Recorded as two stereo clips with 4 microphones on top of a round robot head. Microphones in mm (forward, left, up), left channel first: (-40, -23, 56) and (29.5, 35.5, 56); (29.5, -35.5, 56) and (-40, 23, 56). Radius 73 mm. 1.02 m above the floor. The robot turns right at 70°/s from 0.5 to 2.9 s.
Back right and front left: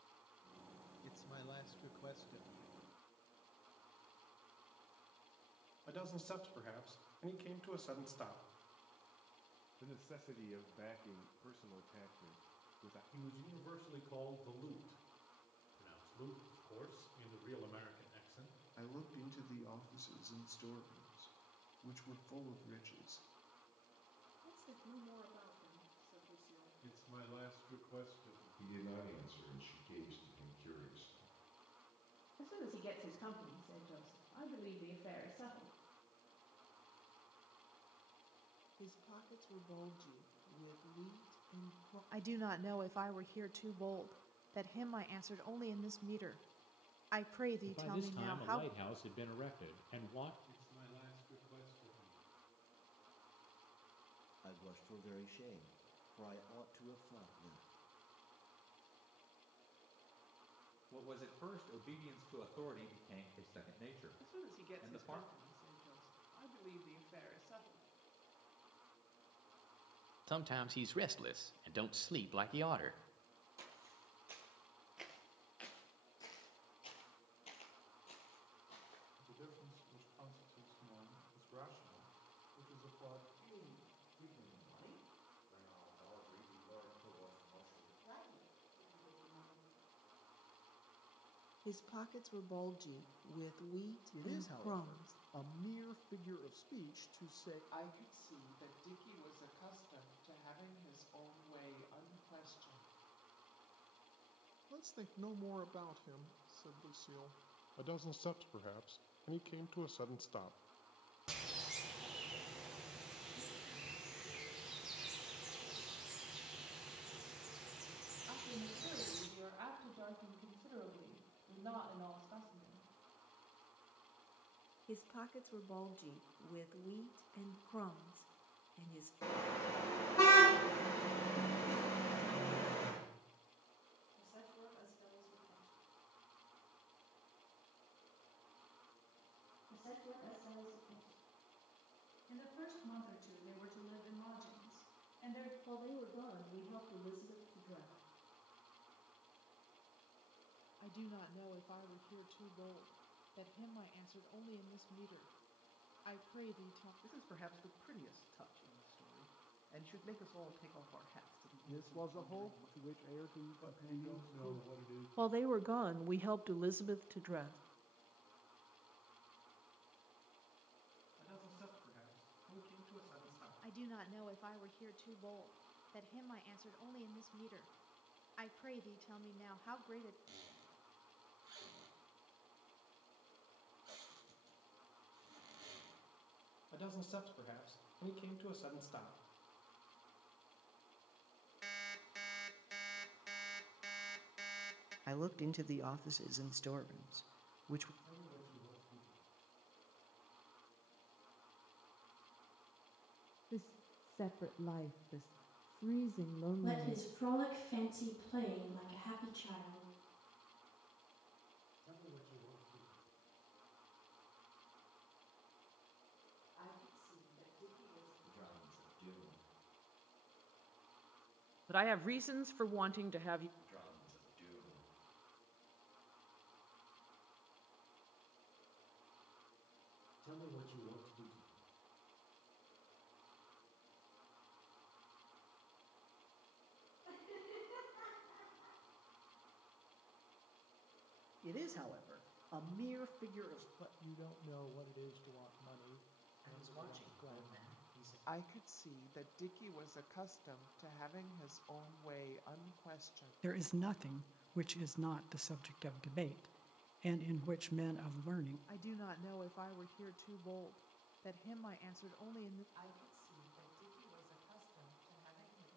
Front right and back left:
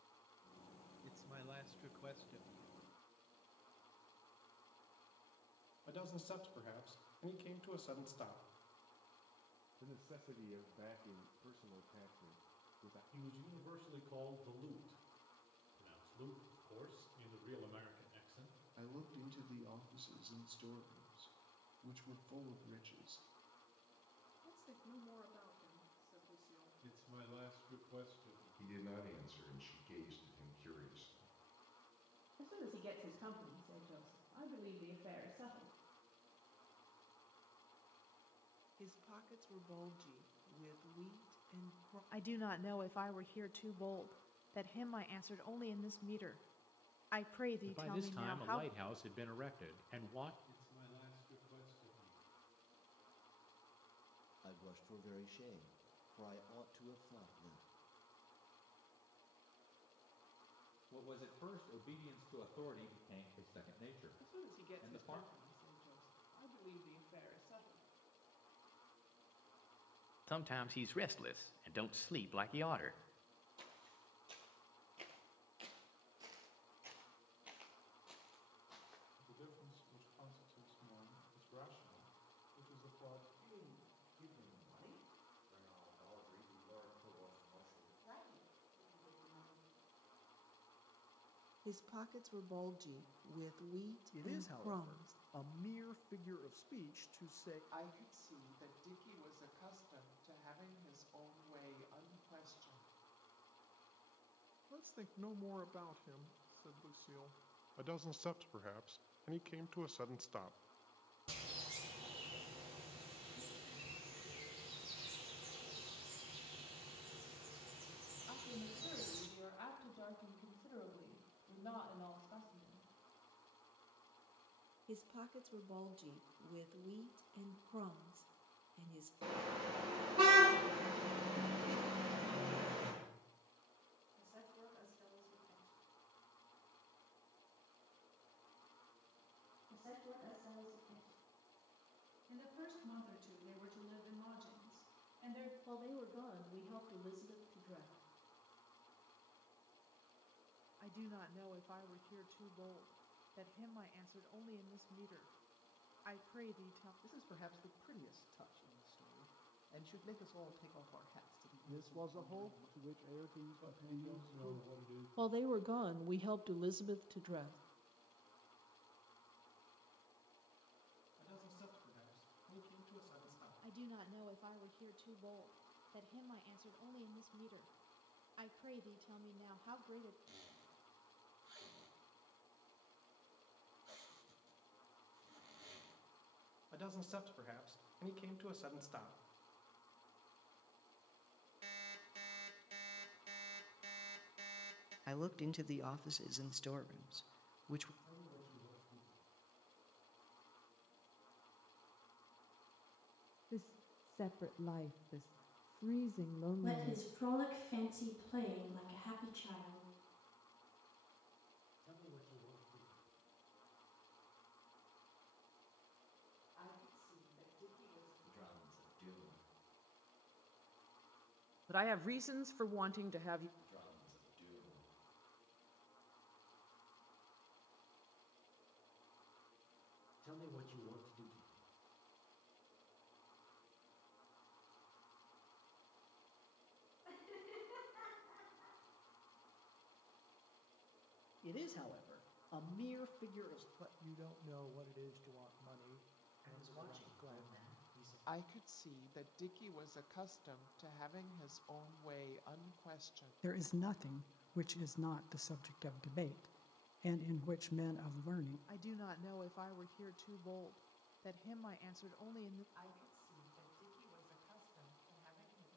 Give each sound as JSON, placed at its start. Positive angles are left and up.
{"t": 1.0, "sound": "a man speaking", "azimuth_deg": 170, "distance_m": 1.0}
{"t": 5.9, "sound": "a man speaking", "azimuth_deg": -55, "distance_m": 1.9}
{"t": 9.8, "sound": "a man speaking", "azimuth_deg": 125, "distance_m": 1.1}
{"t": 13.1, "sound": "a man speaking", "azimuth_deg": 160, "distance_m": 3.5}
{"t": 18.8, "sound": "a man speaking", "azimuth_deg": 165, "distance_m": 2.0}
{"t": 24.4, "sound": "a woman speaking", "azimuth_deg": 55, "distance_m": 1.9}
{"t": 26.8, "sound": "a man speaking", "azimuth_deg": 165, "distance_m": 4.5}
{"t": 28.6, "sound": "a man speaking", "azimuth_deg": -130, "distance_m": 3.5}
{"t": 32.4, "sound": "a woman speaking", "azimuth_deg": 175, "distance_m": 2.5}
{"t": 38.8, "sound": "a woman speaking", "azimuth_deg": -145, "distance_m": 1.3}
{"t": 42.1, "sound": "a woman speaking", "azimuth_deg": 10, "distance_m": 0.7}
{"t": 47.7, "sound": "a man speaking", "azimuth_deg": -135, "distance_m": 0.6}
{"t": 50.5, "sound": "a man speaking", "azimuth_deg": -60, "distance_m": 3.0}
{"t": 54.4, "sound": "a man speaking", "azimuth_deg": -80, "distance_m": 1.4}
{"t": 60.9, "sound": "a man speaking", "azimuth_deg": -50, "distance_m": 1.7}
{"t": 64.2, "sound": "a woman speaking", "azimuth_deg": -55, "distance_m": 2.5}
{"t": 70.3, "sound": "a man speaking", "azimuth_deg": 25, "distance_m": 0.7}
{"t": 73.6, "sound": "footsteps", "azimuth_deg": 95, "distance_m": 1.8}
{"t": 79.2, "sound": "a man speaking", "azimuth_deg": -20, "distance_m": 3.0}
{"t": 83.4, "sound": "a man speaking", "azimuth_deg": -175, "distance_m": 4.5}
{"t": 88.0, "sound": "a woman speaking", "azimuth_deg": -105, "distance_m": 8.5}
{"t": 91.7, "sound": "a woman speaking", "azimuth_deg": 180, "distance_m": 0.9}
{"t": 94.1, "sound": "a man speaking", "azimuth_deg": -95, "distance_m": 0.6}
{"t": 97.7, "sound": "a woman speaking", "azimuth_deg": -175, "distance_m": 2.5}
{"t": 104.7, "sound": "a woman speaking", "azimuth_deg": 70, "distance_m": 0.8}
{"t": 107.8, "sound": "a man speaking", "azimuth_deg": -140, "distance_m": 0.5}
{"t": 111.3, "sound": "a bird", "azimuth_deg": 125, "distance_m": 3.5}
{"t": 118.3, "sound": "a woman speaking", "azimuth_deg": -10, "distance_m": 3.0}
{"t": 124.9, "sound": "a woman speaking", "azimuth_deg": 150, "distance_m": 1.1}
{"t": 129.2, "sound": "a car horn", "azimuth_deg": 165, "distance_m": 8.0}
{"t": 134.2, "sound": "a woman speaking", "azimuth_deg": -160, "distance_m": 8.5}
{"t": 139.7, "sound": "a woman speaking", "azimuth_deg": -160, "distance_m": 7.5}
{"t": 142.3, "sound": "a woman speaking", "azimuth_deg": 170, "distance_m": 8.0}
{"t": 145.7, "sound": "a woman speaking", "azimuth_deg": -130, "distance_m": 2.0}
{"t": 150.8, "sound": "a woman speaking", "azimuth_deg": -155, "distance_m": 0.8}
{"t": 157.0, "sound": "a man speaking", "azimuth_deg": -65, "distance_m": 1.5}
{"t": 161.7, "sound": "a man speaking", "azimuth_deg": 165, "distance_m": 0.6}
{"t": 163.6, "sound": "a man speaking", "azimuth_deg": 155, "distance_m": 2.0}
{"t": 165.2, "sound": "a woman speaking", "azimuth_deg": 110, "distance_m": 0.5}
{"t": 171.2, "sound": "a man speaking", "azimuth_deg": -65, "distance_m": 8.0}
{"t": 173.6, "sound": "a woman speaking", "azimuth_deg": 145, "distance_m": 0.9}
{"t": 180.3, "sound": "a squeak", "azimuth_deg": 90, "distance_m": 2.0}
{"t": 186.7, "sound": "a man speaking", "azimuth_deg": -140, "distance_m": 1.9}
{"t": 191.6, "sound": "an alarm clock", "azimuth_deg": 125, "distance_m": 1.4}
{"t": 195.1, "sound": "a man speaking", "azimuth_deg": 60, "distance_m": 0.8}
{"t": 198.0, "sound": "a man speaking", "azimuth_deg": -85, "distance_m": 8.0}
{"t": 203.5, "sound": "a woman speaking", "azimuth_deg": -90, "distance_m": 0.6}
{"t": 206.6, "sound": "a woman speaking", "azimuth_deg": -100, "distance_m": 10.0}
{"t": 211.8, "sound": "a man speaking", "azimuth_deg": 5, "distance_m": 3.0}
{"t": 216.6, "sound": "a woman speaking", "azimuth_deg": -105, "distance_m": 7.0}
{"t": 218.2, "sound": "a man speaking", "azimuth_deg": -120, "distance_m": 7.5}
{"t": 221.7, "sound": "a woman speaking", "azimuth_deg": 95, "distance_m": 0.7}
{"t": 223.6, "sound": "a man speaking", "azimuth_deg": -55, "distance_m": 8.5}
{"t": 230.2, "sound": "a man speaking", "azimuth_deg": -115, "distance_m": 3.0}
{"t": 237.1, "sound": "laughter", "azimuth_deg": -115, "distance_m": 9.0}
{"t": 241.4, "sound": "a man speaking", "azimuth_deg": -20, "distance_m": 1.7}
{"t": 243.8, "sound": "a man speaking", "azimuth_deg": -170, "distance_m": 1.0}
{"t": 246.4, "sound": "a man speaking", "azimuth_deg": 95, "distance_m": 4.5}
{"t": 248.3, "sound": "a woman speaking", "azimuth_deg": -85, "distance_m": 0.7}
{"t": 253.4, "sound": "a man speaking", "azimuth_deg": -40, "distance_m": 0.6}
{"t": 258.7, "sound": "a woman speaking", "azimuth_deg": -85, "distance_m": 0.5}
{"t": 262.8, "sound": "a woman speaking", "azimuth_deg": 75, "distance_m": 4.0}